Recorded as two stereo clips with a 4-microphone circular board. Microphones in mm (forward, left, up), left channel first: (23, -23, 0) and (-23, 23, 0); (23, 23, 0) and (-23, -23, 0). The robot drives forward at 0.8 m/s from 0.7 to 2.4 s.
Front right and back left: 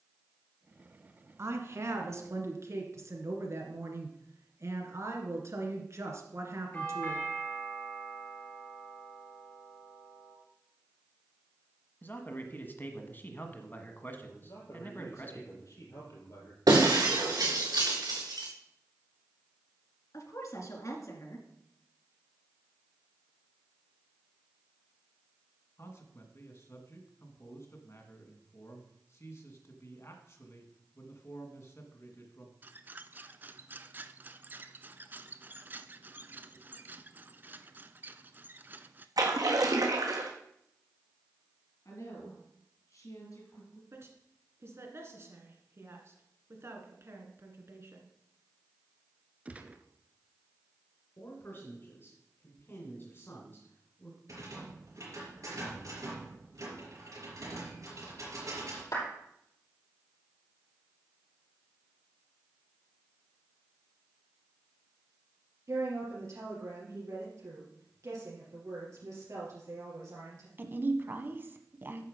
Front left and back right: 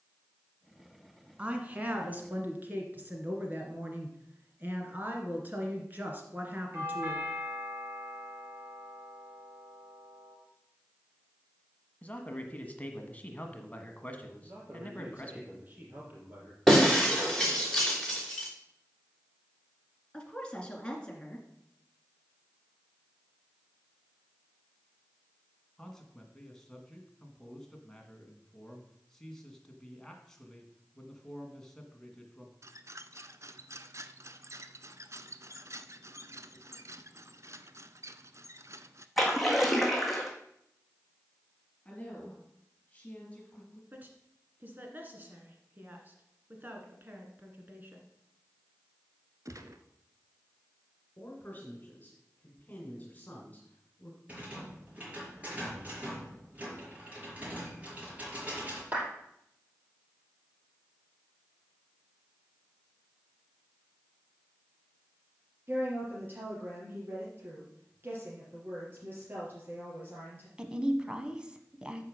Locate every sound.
1.4 s a woman speaking: 160° left, 1.5 m; by 7.2 s 170° left, 2 m
6.7 s a doorbell: 90° right, 3 m
12.0 s a man speaking: 5° right, 1.3 m
14.4 s a man speaking: 75° right, 5 m
16.7 s breaking glass: 140° left, 4 m
20.1 s a woman speaking: 25° right, 2 m
25.8 s a man speaking: 35° right, 2.0 m
32.6 s a squeak: 165° right, 0.5 m
39.2 s a splash: 135° left, 1.9 m
41.9 s a woman speaking: 25° right, 4.5 m
43.9 s a woman speaking: 170° left, 2 m
49.5 s a gunshot: 155° right, 0.7 m
51.2 s a man speaking: 5° right, 2.5 m
54.3 s a rattle: 165° left, 4.5 m
58.9 s a clap: 75° right, 5 m
65.7 s a woman speaking: 170° left, 3.5 m
70.6 s a woman speaking: 160° left, 1.2 m